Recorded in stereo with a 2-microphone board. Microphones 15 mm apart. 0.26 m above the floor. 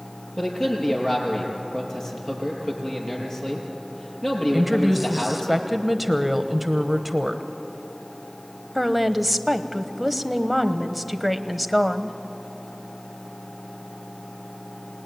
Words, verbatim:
But it couldn't be a robbery, protested Hooker quickly and nervously. Nobody would come into the house. Suspected material into a retort. Our land is spiked with glistening monuments to greatness gone.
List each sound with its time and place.
0.4 s a man speaking: 30° left (ahead or behind), 5 m
4.5 s a woman speaking: 5° right (ahead or behind), 0.9 m
8.8 s a woman speaking: centre (ahead or behind), 1.0 m